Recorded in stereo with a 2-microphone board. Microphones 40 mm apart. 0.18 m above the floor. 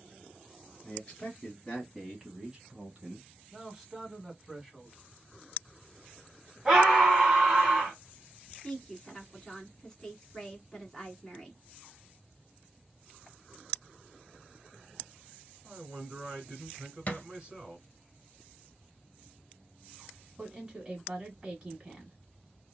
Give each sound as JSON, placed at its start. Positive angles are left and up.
{"t": 0.8, "sound": "a man speaking", "side_deg": 30, "distance_m": 1.3}
{"t": 3.5, "sound": "a man speaking", "side_deg": -10, "distance_m": 1.4}
{"t": 6.7, "sound": "a scream", "side_deg": -15, "distance_m": 1.1}
{"t": 8.6, "sound": "a woman speaking", "side_deg": 10, "distance_m": 1.4}
{"t": 15.6, "sound": "a man speaking", "side_deg": -15, "distance_m": 1.4}
{"t": 17.1, "sound": "a thud", "side_deg": 40, "distance_m": 1.2}
{"t": 20.4, "sound": "a woman speaking", "side_deg": -15, "distance_m": 1.1}